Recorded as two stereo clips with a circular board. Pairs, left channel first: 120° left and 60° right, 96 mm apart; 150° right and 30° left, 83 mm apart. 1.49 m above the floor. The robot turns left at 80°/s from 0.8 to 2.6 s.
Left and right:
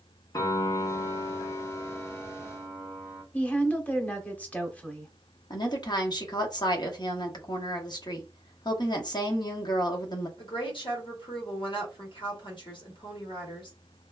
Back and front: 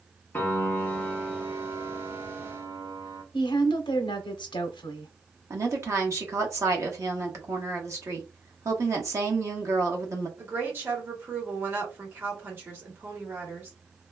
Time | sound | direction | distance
0.3 | a piano | 155° left | 0.9 m
3.3 | a woman speaking | 165° right | 0.7 m
5.5 | a woman speaking | 80° left | 0.8 m
10.4 | a woman speaking | 90° left | 1.1 m